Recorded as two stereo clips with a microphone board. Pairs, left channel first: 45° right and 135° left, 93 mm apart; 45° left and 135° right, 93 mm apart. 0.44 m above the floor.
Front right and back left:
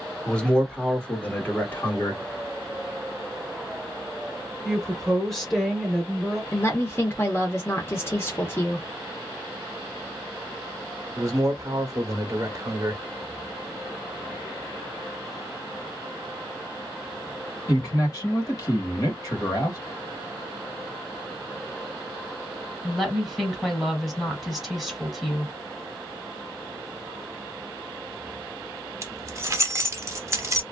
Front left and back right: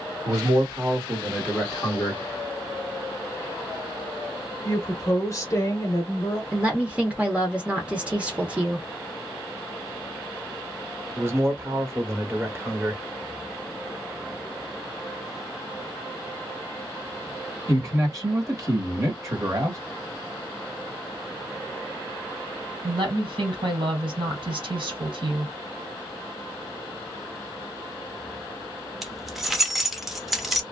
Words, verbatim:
was more powerful than a direct hunger. Do you propose staying in Edinburgh? And let me think my love is not distasteful to you. It was more powerful than a direct hunger. In connection with the key unit, trigger out. And let me think my love is not distasteful to you.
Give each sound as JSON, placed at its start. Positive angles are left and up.
{"t": 0.2, "sound": "a man speaking", "azimuth_deg": -120, "distance_m": 1.7}
{"t": 4.7, "sound": "a woman speaking", "azimuth_deg": 40, "distance_m": 0.8}
{"t": 6.5, "sound": "a woman speaking", "azimuth_deg": -75, "distance_m": 0.9}
{"t": 11.2, "sound": "a man speaking", "azimuth_deg": 175, "distance_m": 1.0}
{"t": 17.7, "sound": "a man speaking", "azimuth_deg": -85, "distance_m": 1.6}
{"t": 22.8, "sound": "a woman speaking", "azimuth_deg": -135, "distance_m": 1.8}
{"t": 29.0, "sound": "keys jangling", "azimuth_deg": 140, "distance_m": 0.7}